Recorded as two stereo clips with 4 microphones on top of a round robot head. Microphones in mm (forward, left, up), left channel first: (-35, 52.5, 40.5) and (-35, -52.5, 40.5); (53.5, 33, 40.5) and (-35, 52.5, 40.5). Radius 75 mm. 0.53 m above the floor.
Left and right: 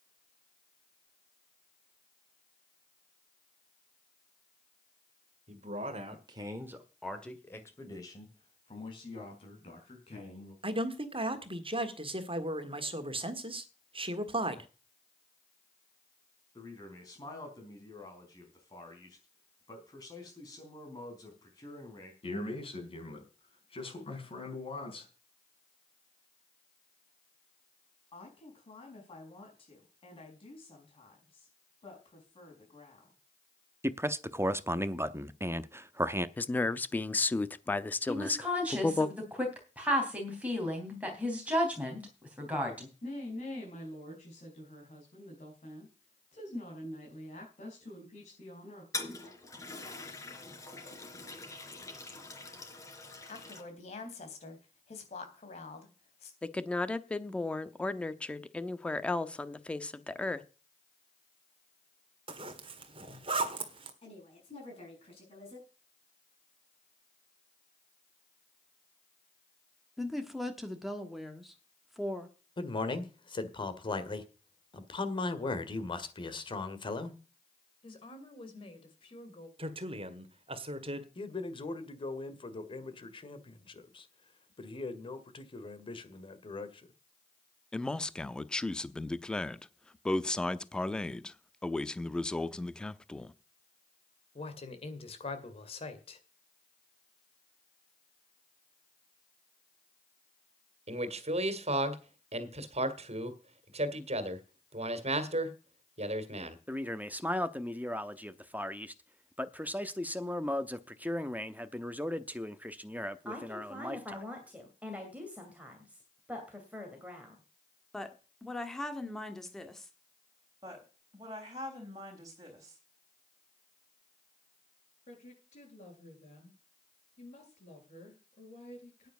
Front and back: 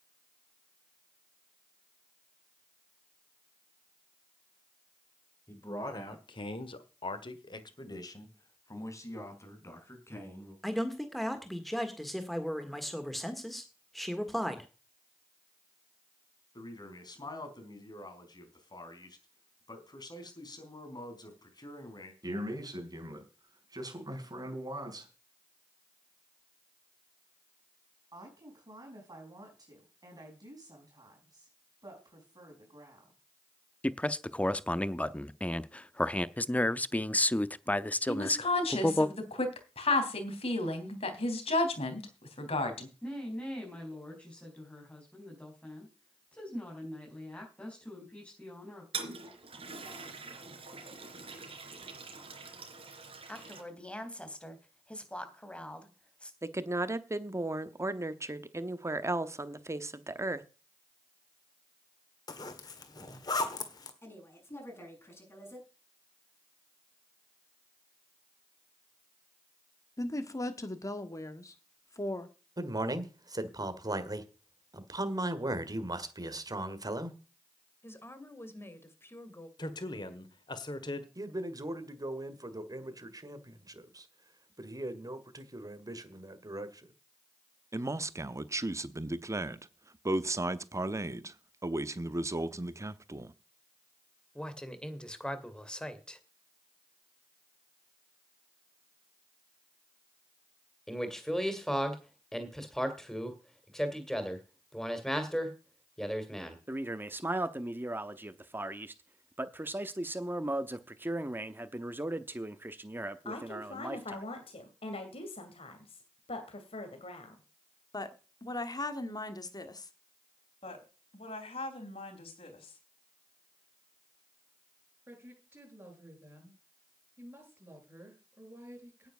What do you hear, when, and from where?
5.5 s a man speaking: 75° right, 2 m; by 10.5 s 50° left, 6 m
10.6 s a man speaking: 100° right, 1.8 m
16.6 s a man speaking: 30° left, 4.5 m
22.2 s a man speaking: 120° left, 4.5 m
28.1 s a woman speaking: 120° left, 5 m
33.8 s a man speaking: 70° right, 0.7 m
36.4 s a man speaking: 40° left, 0.7 m
38.1 s a woman speaking: 10° right, 3.5 m
43.0 s a woman speaking: 60° left, 5 m
48.9 s a toilet flushing: 150° left, 3.5 m
53.3 s a woman speaking: 65° left, 3 m
56.4 s a woman speaking: 160° left, 1.0 m
62.3 s a zipper: 55° right, 1.7 m
64.0 s a woman speaking: 50° left, 7 m
70.0 s a woman speaking: straight ahead, 1.5 m
72.6 s a man speaking: 125° left, 2.0 m
77.8 s a woman speaking: 50° left, 3 m
79.6 s a man speaking: 55° right, 1.6 m
81.2 s a man speaking: 120° left, 1.9 m
87.7 s a man speaking: 165° left, 0.8 m
94.3 s a man speaking: 65° left, 2 m
100.9 s a man speaking: 100° right, 2 m
106.7 s a man speaking: 150° right, 0.8 m
113.2 s a woman speaking: 10° right, 2.5 m
117.9 s a woman speaking: 5° left, 1.7 m
120.6 s a woman speaking: 30° right, 4.5 m
125.1 s a woman speaking: 100° left, 7.5 m